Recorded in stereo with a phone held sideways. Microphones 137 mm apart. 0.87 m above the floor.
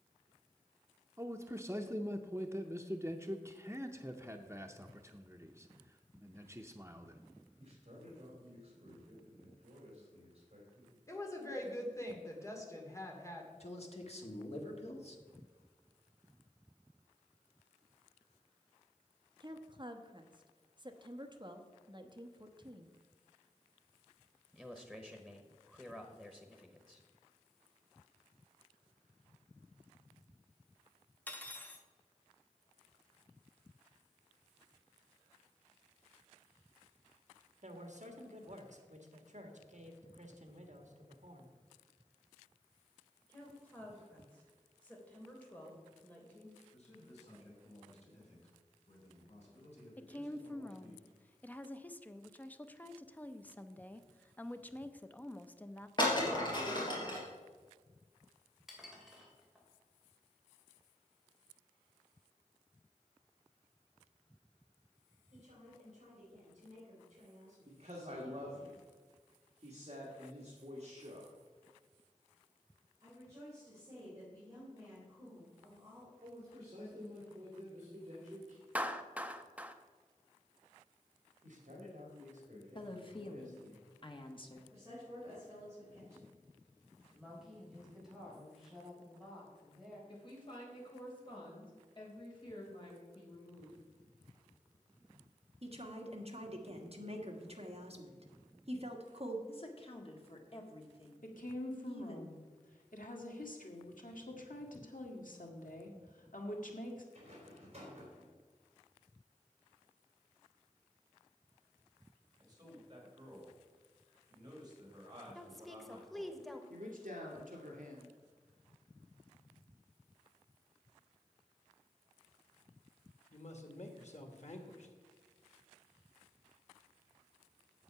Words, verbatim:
Oh, it's precisely my point that Mister Densher can't have had vast opportunities. And then she smiled at me. He started out the excursion and enjoyed us the expected. It was a very good thing that Dustin had had. Shall us take some liver pills? Camp Cloudcrest, September twelfth, nineteen fourteen. Illustration may clear up their significance. There were certain good works which the church gave Christian widows to perform. Camp Cloudcrest, September twelfth, nineteen. Pursue this subject from almost ethics, where the possibility of... It came from Rome. It has a history which I shall try to tell you someday, and which makes it almost in that... He tried and tried again to make her betray us. Because I love you, he said, and his voice shook. I rejoice to say that the young man who, of all... Oh, it's precisely my point that Mister Densher... He started out the excursion. Fellow feelers, I answered. For such work us fellows would enter. Monkey and his guitar were shut up in the box. There. If we find they correspond, every fear of mine will be removed. He tried and tried again to make her betray Osmond. He felt coldness accounted for everything. It came from Even. Rome. It has a history which I shall try to tell you someday, and which makes... That girl, you noticed that her eyes... Don't speak so, please don't. He reached down and took her hand. You must admit yourself vanquished.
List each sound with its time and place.
1.2 s a man speaking: 20° right (ahead or behind), 0.6 m
7.6 s a man speaking: 50° right (ahead or behind), 4 m
11.1 s a woman speaking: 20° left (ahead or behind), 2 m
13.6 s a man speaking: 50° left (ahead or behind), 1.6 m
19.4 s a woman speaking: 35° right (ahead or behind), 0.9 m
24.5 s a man speaking: 5° left (ahead or behind), 0.9 m
31.3 s cutlery clinking: 10° left (ahead or behind), 0.9 m
37.6 s a man speaking: 60° right (ahead or behind), 1.5 m
43.3 s a woman speaking: 10° left (ahead or behind), 3 m
46.7 s a man speaking: 55° left (ahead or behind), 4 m
50.0 s a woman speaking: 10° left (ahead or behind), 0.5 m
56.0 s breaking glass: 35° left (ahead or behind), 3 m
58.7 s dishes clattering: 5° right (ahead or behind), 2.5 m
65.3 s a woman speaking: 50° right (ahead or behind), 4 m
67.7 s a woman speaking: 50° right (ahead or behind), 1.7 m
73.0 s a woman speaking: 25° right (ahead or behind), 4 m
76.2 s a man speaking: 50° right (ahead or behind), 3 m
78.8 s a clap: 10° right (ahead or behind), 0.6 m
81.4 s a man speaking: 65° right (ahead or behind), 2.5 m
82.8 s a woman speaking: 40° left (ahead or behind), 1.2 m
84.7 s a woman speaking: 20° right (ahead or behind), 4.5 m
87.1 s a woman speaking: 5° right (ahead or behind), 4.5 m
90.1 s a woman speaking: 40° left (ahead or behind), 3.5 m
95.6 s a woman speaking: 50° right (ahead or behind), 1.5 m
99.5 s a woman speaking: 45° left (ahead or behind), 1.7 m
101.2 s a woman speaking: 80° left, 1.7 m
107.2 s a rattle: 50° right (ahead or behind), 3.5 m
112.4 s a man speaking: 30° right (ahead or behind), 3.5 m
115.3 s a woman speaking: centre (ahead or behind), 0.9 m
116.7 s a man speaking: 75° right (ahead or behind), 2.5 m
123.3 s a man speaking: 55° left (ahead or behind), 1.4 m